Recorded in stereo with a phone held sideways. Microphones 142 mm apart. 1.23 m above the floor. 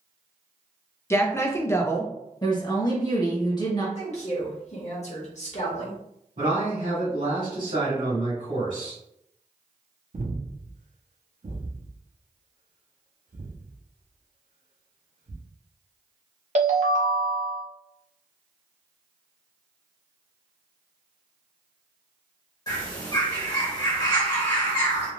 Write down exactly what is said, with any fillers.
Jackknifing double. There's only Beauty who did not. Thank you, he answered, scowling. But I have at last decided on my course.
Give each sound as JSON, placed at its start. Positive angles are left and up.
{"t": 1.1, "sound": "a woman speaking", "side_deg": 20, "distance_m": 0.6}
{"t": 2.4, "sound": "a woman speaking", "side_deg": 30, "distance_m": 0.7}
{"t": 4.0, "sound": "a woman speaking", "side_deg": 50, "distance_m": 0.8}
{"t": 6.4, "sound": "a man speaking", "side_deg": -70, "distance_m": 1.6}
{"t": 10.1, "sound": "breathing", "side_deg": -60, "distance_m": 0.5}
{"t": 16.6, "sound": "a ringtone", "side_deg": -55, "distance_m": 0.7}
{"t": 22.7, "sound": "a bird", "side_deg": 30, "distance_m": 0.9}